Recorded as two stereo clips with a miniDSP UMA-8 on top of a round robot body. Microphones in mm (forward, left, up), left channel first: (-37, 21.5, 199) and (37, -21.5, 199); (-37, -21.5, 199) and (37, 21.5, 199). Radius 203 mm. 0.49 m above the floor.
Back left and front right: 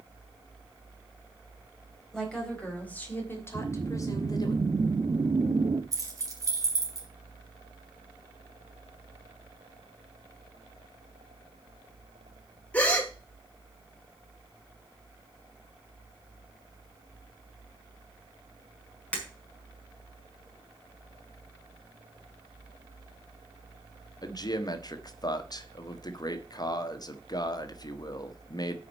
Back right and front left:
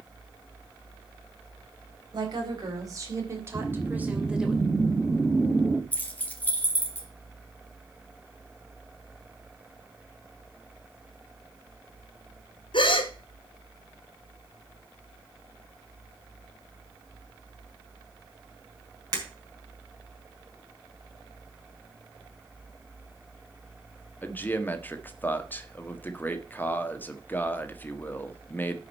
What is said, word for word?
Like other girls, she had been taught to presume that it would... A geometric thought of the great cause of God, if you will, made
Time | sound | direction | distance
2.1 | a woman speaking | 65° left | 4 m
3.5 | a whoosh | 55° right | 1.0 m
5.9 | keys jangling | 75° right | 2.5 m
12.7 | a gasp | 140° right | 2.5 m
19.1 | breaking glass | 75° left | 4.5 m
24.2 | a man speaking | 150° left | 1.8 m